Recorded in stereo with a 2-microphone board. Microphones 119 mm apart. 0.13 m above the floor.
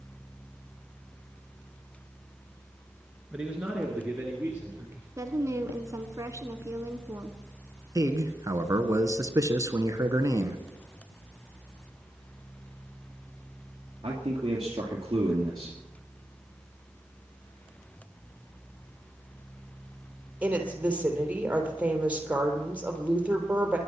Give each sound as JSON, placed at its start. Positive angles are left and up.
{"t": 3.3, "sound": "a man speaking", "side_deg": -5, "distance_m": 2.0}
{"t": 5.2, "sound": "a woman speaking", "side_deg": -25, "distance_m": 1.2}
{"t": 8.0, "sound": "a man speaking", "side_deg": -30, "distance_m": 1.2}
{"t": 14.0, "sound": "a man speaking", "side_deg": -35, "distance_m": 2.5}
{"t": 20.4, "sound": "a woman speaking", "side_deg": -10, "distance_m": 3.0}